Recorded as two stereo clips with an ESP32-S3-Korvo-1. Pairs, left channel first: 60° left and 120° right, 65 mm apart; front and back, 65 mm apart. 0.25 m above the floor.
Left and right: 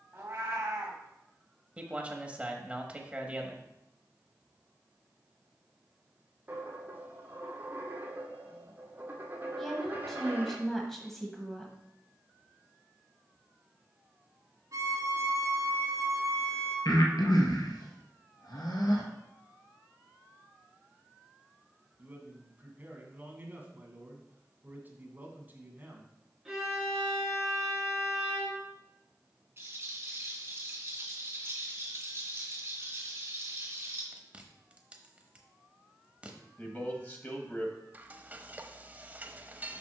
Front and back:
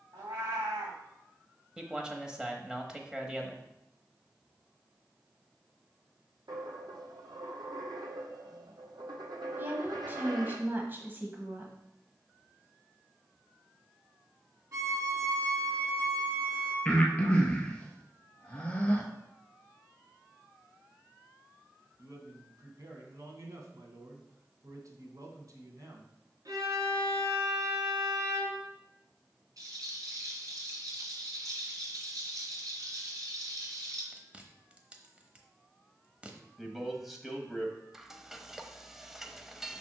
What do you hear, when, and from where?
0.1 s a cat meowing: straight behind, 3 m
1.8 s a man speaking: 130° right, 1.0 m
6.5 s a dropped coin: 175° left, 1.3 m
9.6 s a woman speaking: 140° left, 1.2 m
14.7 s a violin: 150° right, 1.9 m
16.9 s breathing: 70° left, 1.3 m
22.0 s a man speaking: 175° right, 1.8 m
26.4 s a violin: 160° left, 2 m
29.6 s a rattle: 170° right, 3 m
34.1 s chewing: 145° right, 1.0 m
36.6 s a man speaking: 95° left, 1.3 m
37.9 s frying: 100° right, 0.5 m